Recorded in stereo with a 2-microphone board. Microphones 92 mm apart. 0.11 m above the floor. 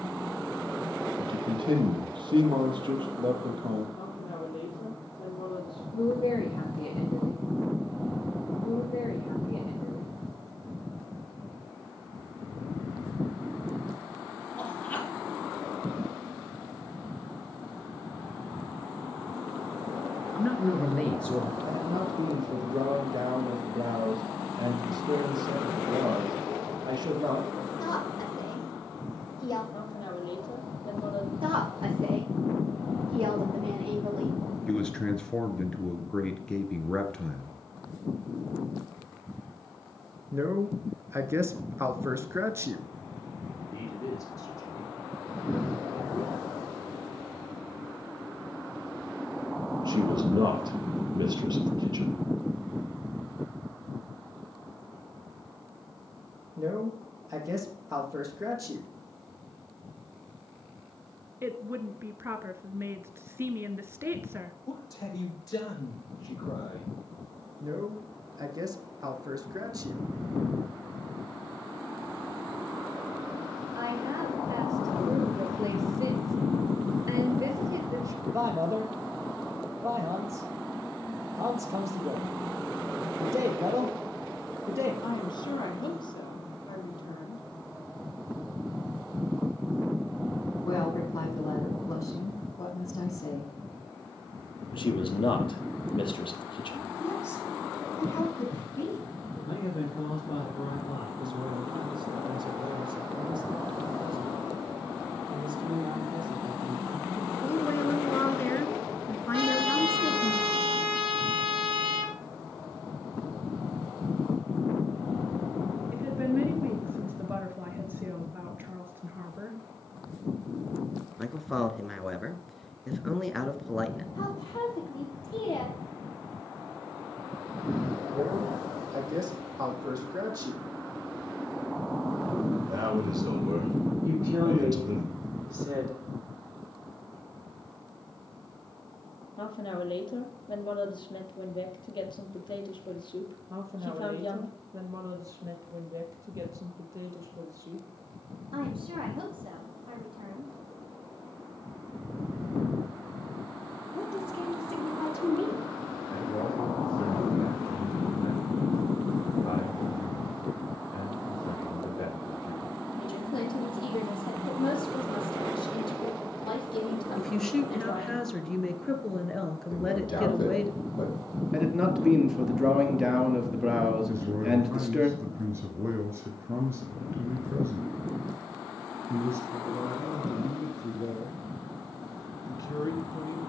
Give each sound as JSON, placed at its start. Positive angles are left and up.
{"t": 1.2, "sound": "a man speaking", "side_deg": -65, "distance_m": 3.0}
{"t": 4.0, "sound": "a woman speaking", "side_deg": 65, "distance_m": 3.5}
{"t": 5.9, "sound": "a woman speaking", "side_deg": 65, "distance_m": 5.5}
{"t": 8.6, "sound": "a woman speaking", "side_deg": 60, "distance_m": 5.5}
{"t": 14.6, "sound": "a man speaking", "side_deg": 20, "distance_m": 3.0}
{"t": 20.3, "sound": "a man speaking", "side_deg": 10, "distance_m": 1.6}
{"t": 21.7, "sound": "a man speaking", "side_deg": -55, "distance_m": 3.0}
{"t": 27.8, "sound": "a woman speaking", "side_deg": 45, "distance_m": 3.5}
{"t": 29.7, "sound": "a woman speaking", "side_deg": 55, "distance_m": 3.0}
{"t": 31.4, "sound": "a woman speaking", "side_deg": -70, "distance_m": 5.0}
{"t": 34.7, "sound": "a man speaking", "side_deg": 5, "distance_m": 1.6}
{"t": 40.3, "sound": "a man speaking", "side_deg": -30, "distance_m": 1.3}
{"t": 43.6, "sound": "a man speaking", "side_deg": 40, "distance_m": 4.5}
{"t": 49.8, "sound": "a man speaking", "side_deg": -55, "distance_m": 3.0}
{"t": 56.6, "sound": "a man speaking", "side_deg": -35, "distance_m": 3.0}
{"t": 61.4, "sound": "a woman speaking", "side_deg": -30, "distance_m": 1.2}
{"t": 64.7, "sound": "a man speaking", "side_deg": 45, "distance_m": 6.0}
{"t": 67.6, "sound": "a man speaking", "side_deg": -45, "distance_m": 1.8}
{"t": 73.8, "sound": "a woman speaking", "side_deg": -40, "distance_m": 2.5}
{"t": 78.3, "sound": "a man speaking", "side_deg": -35, "distance_m": 3.0}
{"t": 85.0, "sound": "a woman speaking", "side_deg": 55, "distance_m": 2.5}
{"t": 90.6, "sound": "a woman speaking", "side_deg": 40, "distance_m": 6.5}
{"t": 94.7, "sound": "a man speaking", "side_deg": 65, "distance_m": 2.5}
{"t": 96.9, "sound": "a woman speaking", "side_deg": 35, "distance_m": 5.0}
{"t": 99.3, "sound": "a man speaking", "side_deg": 55, "distance_m": 4.5}
{"t": 101.2, "sound": "a man speaking", "side_deg": -60, "distance_m": 3.0}
{"t": 107.2, "sound": "a woman speaking", "side_deg": 25, "distance_m": 1.2}
{"t": 109.3, "sound": "a trumpet", "side_deg": -70, "distance_m": 5.0}
{"t": 115.9, "sound": "a woman speaking", "side_deg": -20, "distance_m": 1.7}
{"t": 121.2, "sound": "a man speaking", "side_deg": 0, "distance_m": 1.2}
{"t": 124.2, "sound": "a woman speaking", "side_deg": 50, "distance_m": 6.0}
{"t": 128.1, "sound": "a man speaking", "side_deg": -40, "distance_m": 4.0}
{"t": 132.7, "sound": "a man speaking", "side_deg": -45, "distance_m": 3.0}
{"t": 134.0, "sound": "a woman speaking", "side_deg": -40, "distance_m": 4.5}
{"t": 139.4, "sound": "a woman speaking", "side_deg": 60, "distance_m": 2.5}
{"t": 143.5, "sound": "a woman speaking", "side_deg": -35, "distance_m": 3.0}
{"t": 148.5, "sound": "a woman speaking", "side_deg": -70, "distance_m": 5.0}
{"t": 153.9, "sound": "a woman speaking", "side_deg": 25, "distance_m": 2.5}
{"t": 156.1, "sound": "a man speaking", "side_deg": 50, "distance_m": 4.0}
{"t": 163.0, "sound": "a woman speaking", "side_deg": 60, "distance_m": 5.0}
{"t": 167.2, "sound": "a woman speaking", "side_deg": 5, "distance_m": 1.8}
{"t": 169.7, "sound": "a man speaking", "side_deg": 55, "distance_m": 5.0}
{"t": 171.5, "sound": "a man speaking", "side_deg": -10, "distance_m": 2.5}
{"t": 174.1, "sound": "a man speaking", "side_deg": -30, "distance_m": 1.8}
{"t": 179.5, "sound": "a man speaking", "side_deg": 40, "distance_m": 2.0}